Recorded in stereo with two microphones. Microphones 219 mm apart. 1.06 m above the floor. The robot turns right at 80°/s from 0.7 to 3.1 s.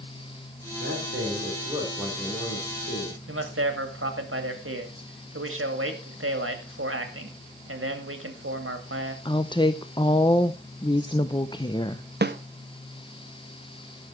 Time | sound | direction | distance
0.8 | a man speaking | 90° right | 4 m
3.3 | a man speaking | 75° right (ahead or behind) | 2.5 m
9.2 | a woman speaking | 20° left (ahead or behind) | 0.6 m
12.2 | a snare drum | 50° right (ahead or behind) | 0.9 m